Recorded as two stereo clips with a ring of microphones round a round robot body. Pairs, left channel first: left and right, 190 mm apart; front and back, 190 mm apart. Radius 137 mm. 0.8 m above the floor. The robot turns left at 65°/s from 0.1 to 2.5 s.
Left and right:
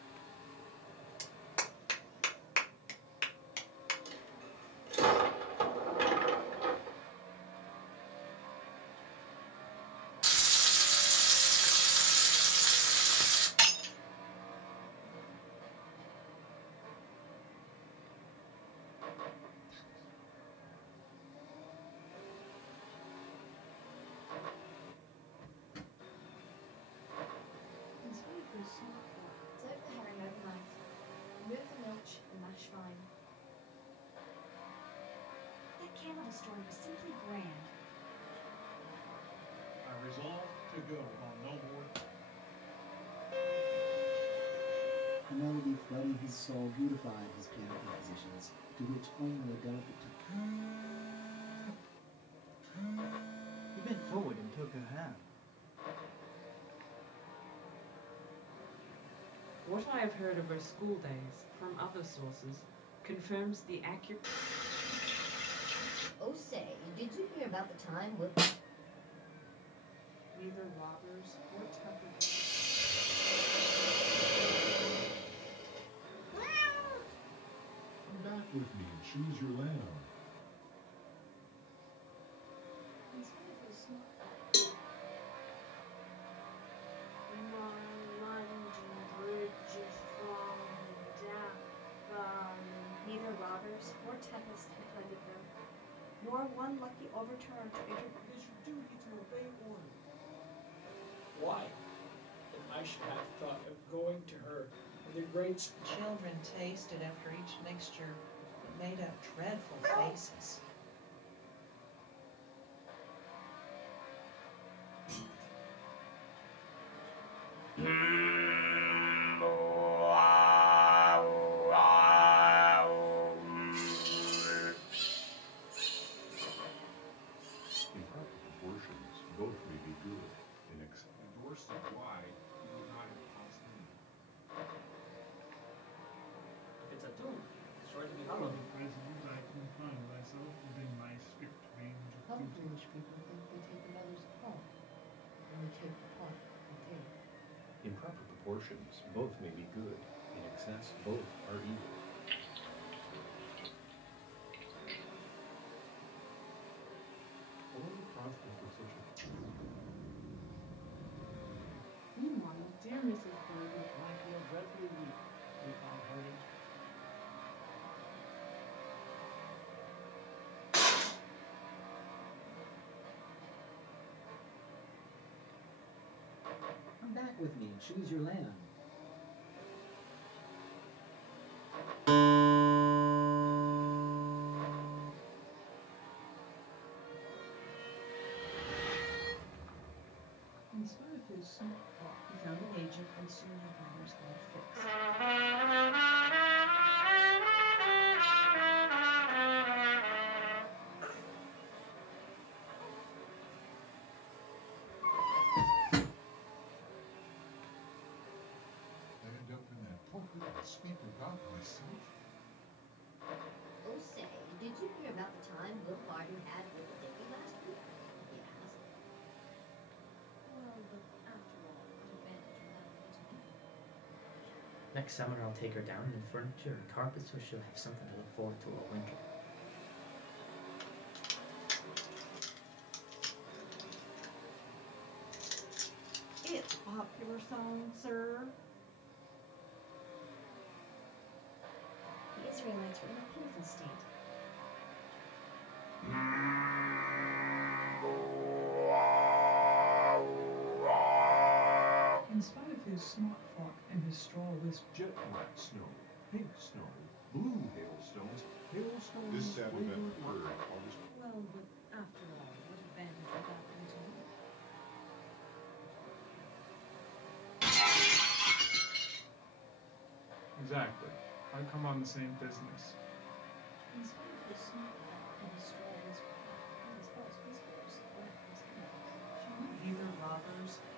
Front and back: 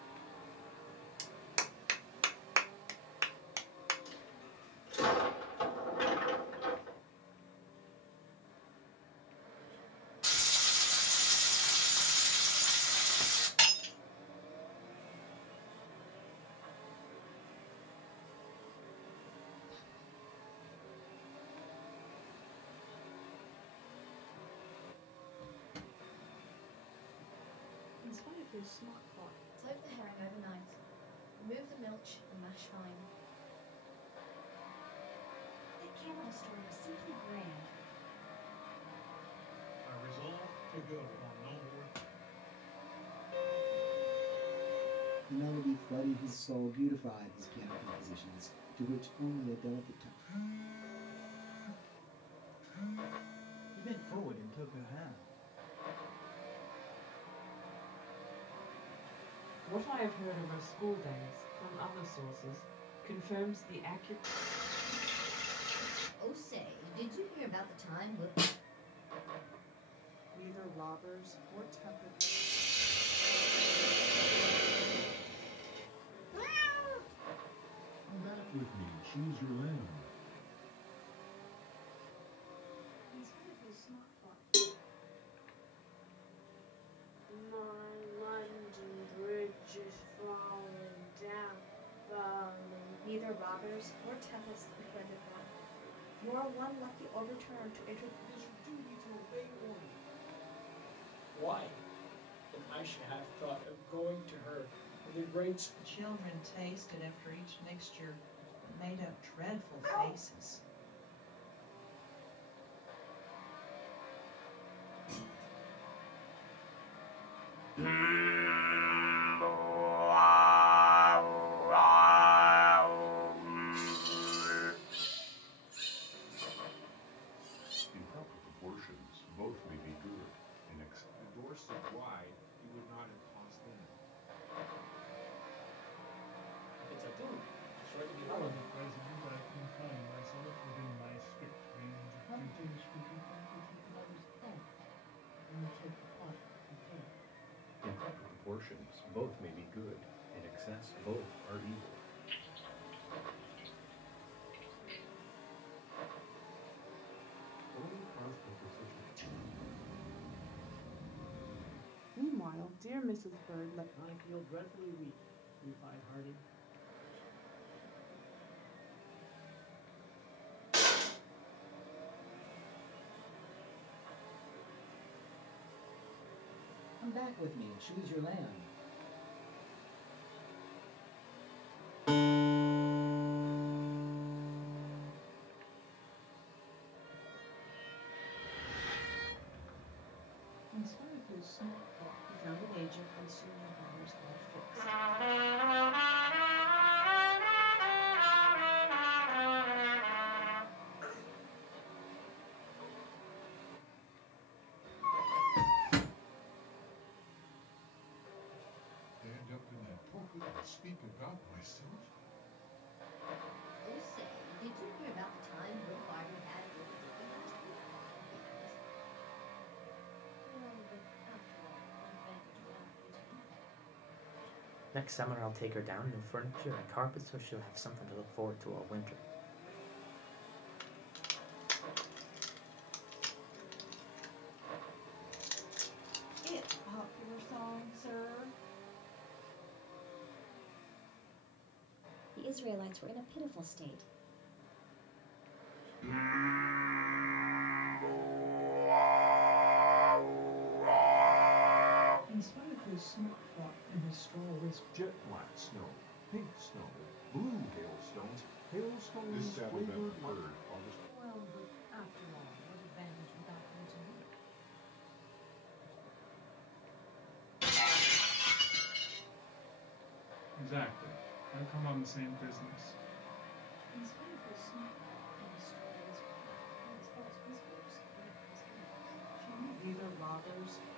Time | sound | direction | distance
1.2 | a clap | 165° right | 0.6 m
4.0 | a dropped coin | 35° right | 1.1 m
10.2 | frying | 90° right | 0.7 m
13.6 | breaking glass | 130° right | 1.3 m
19.7 | whispering | 125° right | 1.3 m
25.4 | a drawer | 120° left | 0.7 m
28.0 | a woman speaking | 125° left | 0.6 m
29.6 | a woman speaking | 170° left | 1.1 m
35.8 | a woman speaking | 50° right | 1.3 m
39.8 | a man speaking | 35° right | 1.5 m
42.0 | a pop | 65° right | 0.5 m
43.3 | a violin | 15° right | 0.8 m
45.3 | a man speaking | 160° left | 1.5 m
50.2 | a phone buzzing | 25° left | 1.0 m
53.8 | a man speaking | 35° right | 0.5 m
59.6 | a woman speaking | 80° right | 0.9 m
64.2 | a running tap | 70° left | 0.8 m
66.2 | a woman speaking | 150° right | 1.1 m
68.4 | a snare drum | 5° right | 0.9 m
70.3 | a woman speaking | 125° left | 0.6 m
72.2 | a hiss | 170° left | 0.7 m
76.3 | a cat meowing | 50° left | 0.8 m
78.1 | a man speaking | 70° right | 1.4 m
83.1 | a woman speaking | 35° right | 1.6 m
84.5 | a cowbell | 50° left | 0.5 m
87.3 | singing | 165° left | 1.5 m
93.0 | a woman speaking | 175° left | 1.0 m
98.2 | a man speaking | 170° right | 1.2 m
101.3 | a man speaking | 45° left | 1.1 m
105.8 | a woman speaking | 40° right | 1.1 m
109.8 | a dog barking | 60° right | 0.7 m
115.1 | a clunk | 130° right | 0.8 m
117.8 | singing | 65° left | 0.5 m
123.7 | a bird | 140° right | 0.8 m
127.9 | a man speaking | 125° left | 1.1 m
131.1 | a man speaking | 170° right | 1.2 m
136.8 | a man speaking | 155° left | 1.2 m
138.2 | a woman speaking | 125° right | 1.7 m
142.3 | a woman speaking | 60° right | 0.8 m
147.8 | a man speaking | 105° right | 0.6 m
152.3 | keys jangling | 60° right | 0.7 m
157.7 | a man speaking | 15° right | 1.0 m
159.2 | an explosion | 125° right | 1.1 m
162.2 | a woman speaking | 105° left | 0.5 m
163.9 | a man speaking | 50° right | 0.8 m
170.7 | a gunshot | 170° right | 1.2 m
177.0 | a man speaking | 130° left | 1.0 m
182.1 | a guitar | 90° right | 0.7 m
186.9 | a squeak | 130° right | 1.3 m
188.3 | a whoosh | 10° left | 0.8 m
190.7 | a woman speaking | straight behind | 0.6 m
192.3 | a woman speaking | 135° right | 0.8 m
194.8 | a trumpet | 125° right | 1.5 m
201.0 | a baby crying | 25° left | 0.6 m
205.6 | a drawer | 170° right | 0.6 m
209.2 | a man speaking | 25° left | 1.2 m
213.8 | a woman speaking | 110° right | 1.5 m
220.4 | a woman speaking | 125° right | 1.6 m
224.9 | a man speaking | 105° left | 0.6 m
230.8 | a crack | 80° left | 0.6 m
236.4 | a woman speaking | 5° right | 0.7 m
242.4 | a woman speaking | 130° left | 0.5 m
246.0 | singing | 165° left | 0.6 m
252.3 | a woman speaking | 145° right | 1.4 m
254.9 | a man speaking | 115° left | 0.9 m
259.3 | a man speaking | 85° right | 0.8 m
261.1 | a woman speaking | 95° right | 1.4 m
267.6 | breaking glass | 5° right | 0.7 m
270.6 | a woman speaking | 20° right | 1.5 m
273.9 | a woman speaking | 40° right | 1.5 m
279.8 | a woman speaking | 120° right | 1.3 m